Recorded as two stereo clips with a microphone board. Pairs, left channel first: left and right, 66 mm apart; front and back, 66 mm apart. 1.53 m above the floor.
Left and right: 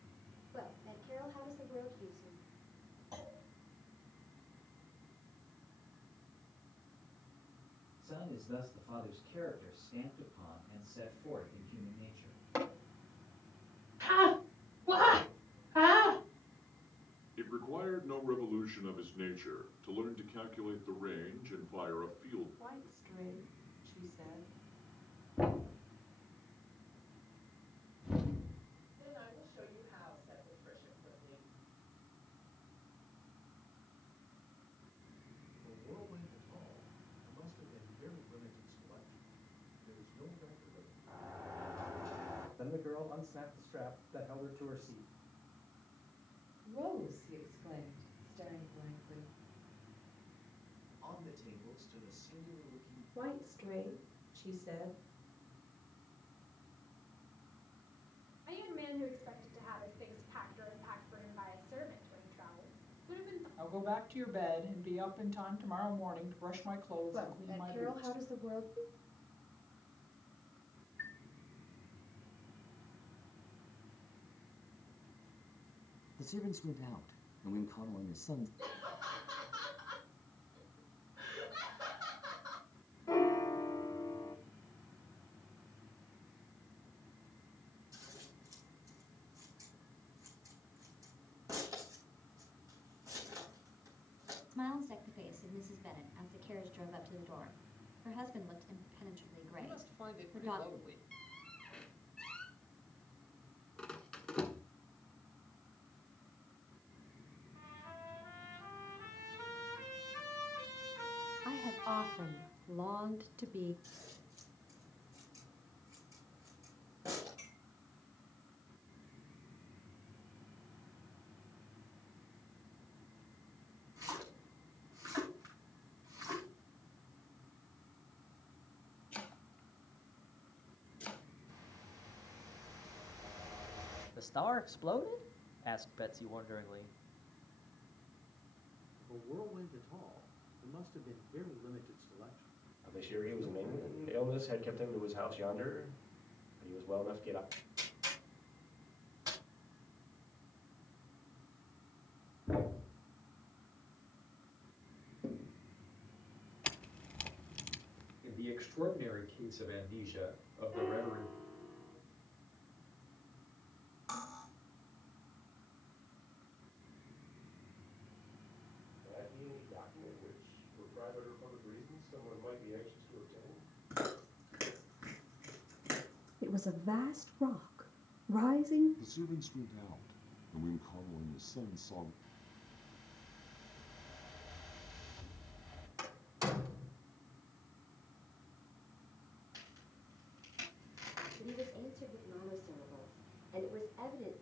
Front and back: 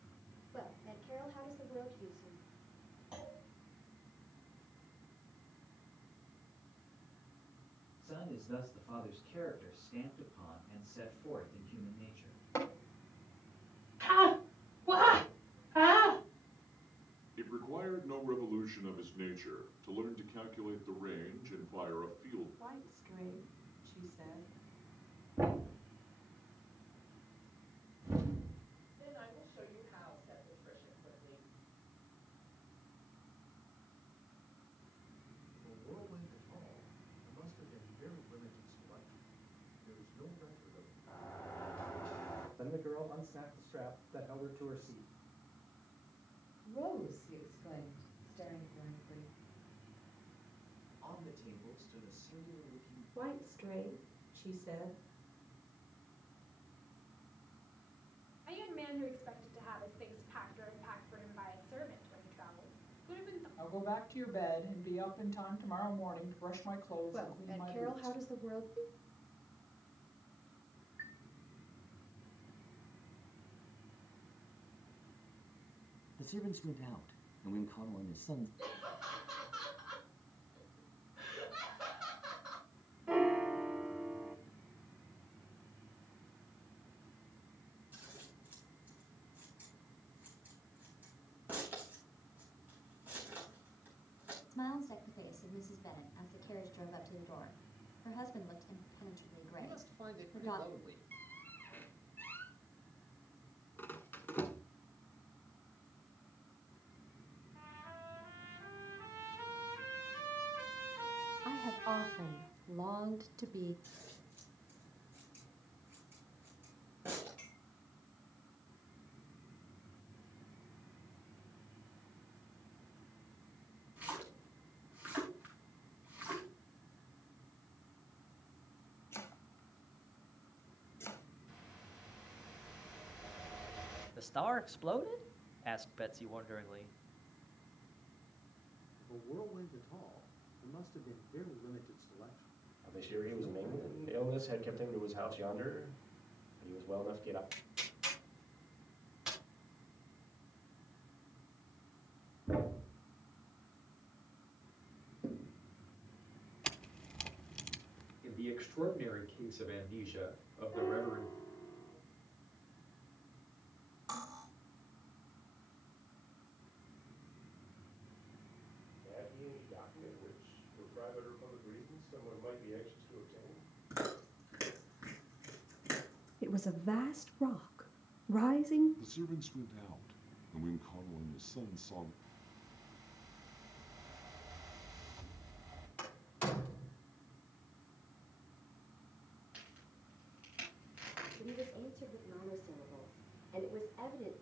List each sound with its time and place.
0.5 s a woman speaking: 105° right, 6.5 m
3.1 s a clunk: 105° right, 7 m
8.0 s a man speaking: 110° right, 6 m
12.6 s tapping: 50° right, 3 m
14.0 s a scream: 130° right, 6.5 m
17.4 s a man speaking: 155° right, 3.5 m
22.6 s a woman speaking: 140° right, 4 m
25.4 s a thud: 170° right, 1.3 m
29.0 s a woman speaking: 130° right, 3.5 m
35.5 s a man speaking: 140° right, 6.5 m
41.1 s a sliding door: 70° right, 3 m
42.6 s a man speaking: 130° right, 1.8 m
46.6 s a woman speaking: 65° right, 2 m
51.0 s a man speaking: 130° right, 5 m
53.1 s a woman speaking: 120° right, 6 m
58.5 s a woman speaking: 105° right, 3 m
63.6 s a woman speaking: 45° right, 3.5 m
67.1 s a woman speaking: 95° right, 3 m
68.8 s a cowbell: 110° right, 0.8 m
71.0 s a chime: 130° left, 0.7 m
76.2 s a man speaking: 55° left, 0.7 m
78.6 s laughter: 100° right, 7.5 m
83.1 s a piano: 115° left, 1.0 m
87.9 s scissors: 115° right, 4 m
94.5 s a woman speaking: 30° right, 2 m
99.6 s a man speaking: 155° right, 2.5 m
101.1 s a squeak: 10° left, 1.3 m
107.5 s a trumpet: 120° right, 4.5 m
111.5 s a woman speaking: 150° right, 1.1 m
113.8 s scissors: 125° right, 6 m
117.4 s a clink: 65° right, 3.5 m
124.0 s a splash: 115° right, 3 m
129.1 s chopping: 20° left, 0.7 m
131.5 s a whoosh: 100° right, 5.5 m
134.2 s a man speaking: 85° left, 0.6 m
139.0 s a man speaking: 45° right, 1.1 m
142.8 s a man speaking: 150° right, 2.5 m
147.5 s tearing paper: 100° right, 3.5 m
152.5 s a thud: 140° right, 1.8 m
155.2 s a thud: 140° right, 3.5 m
156.6 s a camera shutter: 50° left, 0.5 m
158.2 s a man speaking: 105° right, 5 m
160.7 s a piano: 30° right, 1.9 m
164.1 s cutlery clinking: 175° right, 3 m
169.0 s a man speaking: 135° right, 7.5 m
173.9 s chewing: 140° right, 4.5 m
176.4 s a woman speaking: 85° right, 0.7 m
179.0 s a man speaking: 80° left, 0.6 m
182.2 s a whoosh: 175° left, 3 m
186.0 s a door slam: 70° right, 3.5 m
189.5 s a crack: 110° right, 6 m
191.4 s a woman speaking: 130° right, 6 m